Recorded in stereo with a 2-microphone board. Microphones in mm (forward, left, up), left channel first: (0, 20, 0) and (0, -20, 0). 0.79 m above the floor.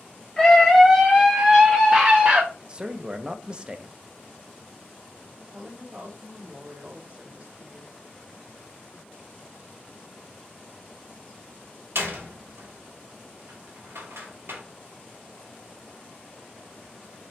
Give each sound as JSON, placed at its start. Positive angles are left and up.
{"t": 0.4, "sound": "a scream", "side_deg": 15, "distance_m": 1.0}
{"t": 2.7, "sound": "a man speaking", "side_deg": -20, "distance_m": 0.5}
{"t": 5.5, "sound": "a woman speaking", "side_deg": -40, "distance_m": 1.8}
{"t": 11.9, "sound": "a door slam", "side_deg": -75, "distance_m": 1.4}